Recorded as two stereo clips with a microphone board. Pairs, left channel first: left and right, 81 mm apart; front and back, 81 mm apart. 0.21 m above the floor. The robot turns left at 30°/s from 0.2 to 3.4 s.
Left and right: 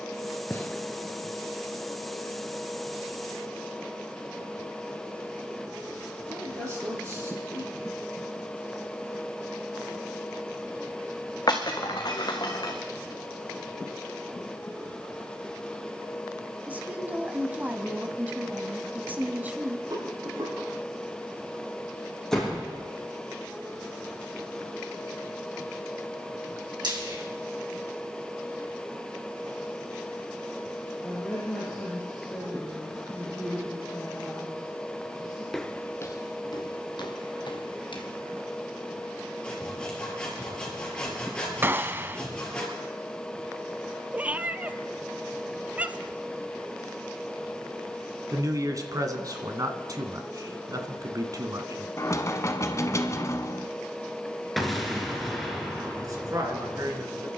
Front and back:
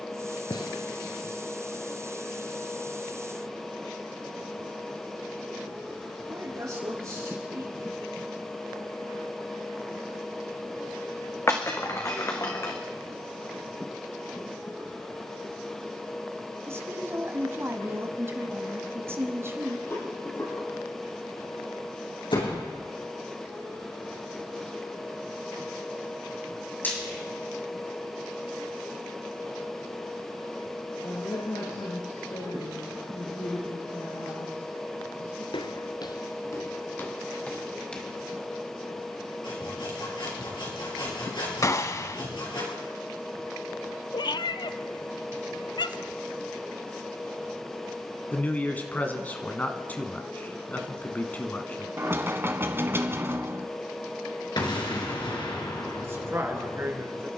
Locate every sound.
0.5 s a gunshot: 30° left, 1.5 m; by 0.9 s 15° left, 1.5 m
6.3 s a woman speaking: 130° right, 6 m
11.5 s breaking glass: 55° left, 2.5 m
16.7 s a woman speaking: 145° right, 1.8 m
19.9 s a rattle: 55° right, 6.5 m
22.3 s a door slam: 5° left, 7.5 m
26.8 s frying: 70° right, 4 m
31.0 s a woman speaking: 10° left, 7 m
35.5 s footsteps: 5° left, 1.1 m; by 38.2 s 80° left, 3.5 m
39.4 s sawing: 15° left, 5 m
41.6 s a gunshot: 35° right, 0.5 m
44.1 s a cat meowing: 20° right, 0.5 m
48.3 s a man speaking: 65° right, 1.7 m
52.0 s knocking: 125° left, 1.1 m
54.6 s an explosion: straight ahead, 4 m
56.0 s a man speaking: 125° right, 3.5 m